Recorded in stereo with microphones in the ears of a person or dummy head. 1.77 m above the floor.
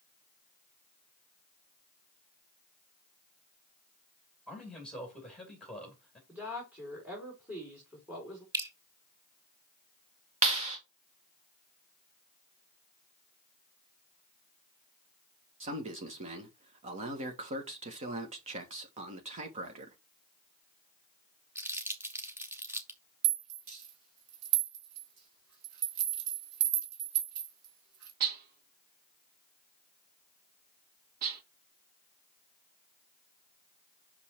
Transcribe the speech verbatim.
Arming himself with a heavy club. The doctor, ever pleased with what was... Some businessmen allow their clerks to fill out checks on the typewriter.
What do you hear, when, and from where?
4.5 s a man speaking: 5° left (ahead or behind), 3.5 m
6.3 s a woman speaking: 10° right (ahead or behind), 3.5 m
8.5 s dripping: 20° right (ahead or behind), 1.9 m
10.4 s a clap: 40° right (ahead or behind), 1.7 m
15.6 s a man speaking: 40° right (ahead or behind), 1.5 m
21.6 s crumpling: 15° right (ahead or behind), 0.9 m
23.2 s a rattle: 70° right (ahead or behind), 3 m
28.2 s dishes clattering: 45° right (ahead or behind), 1.3 m